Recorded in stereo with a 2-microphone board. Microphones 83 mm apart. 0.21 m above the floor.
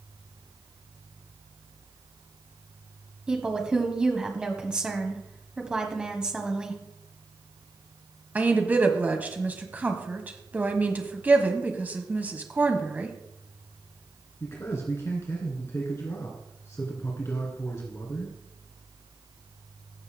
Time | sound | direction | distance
3.3 | a woman speaking | 10° right (ahead or behind) | 1.3 m
8.3 | a woman speaking | 20° right (ahead or behind) | 1.1 m
14.4 | a man speaking | 35° left (ahead or behind) | 2 m